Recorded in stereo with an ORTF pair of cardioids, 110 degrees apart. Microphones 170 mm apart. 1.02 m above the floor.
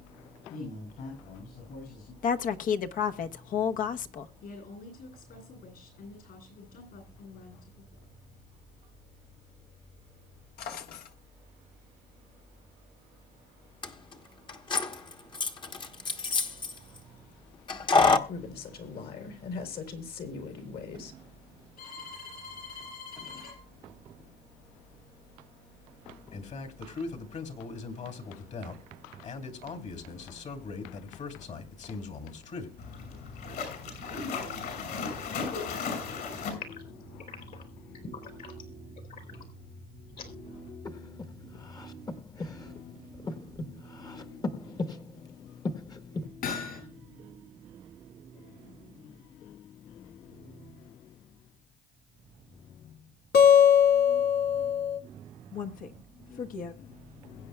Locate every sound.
0.5 s a man speaking: 65° left, 8 m
2.2 s a woman speaking: 55° left, 1.0 m
4.4 s a woman speaking: 65° left, 9.5 m
10.6 s a drawer: 65° left, 1.4 m
13.8 s keys jangling: 30° left, 1.1 m
18.3 s a woman speaking: 65° left, 4 m
21.8 s a violin: 65° left, 9 m
26.3 s a man speaking: 45° left, 2.5 m
32.8 s a splash: 65° left, 6.5 m
36.6 s a gasp: 60° left, 3.5 m
40.9 s breathing: 25° left, 1.2 m
46.4 s hammering: 60° left, 7.5 m
53.3 s a guitar: 70° left, 1.9 m
55.5 s a woman speaking: 55° left, 1.2 m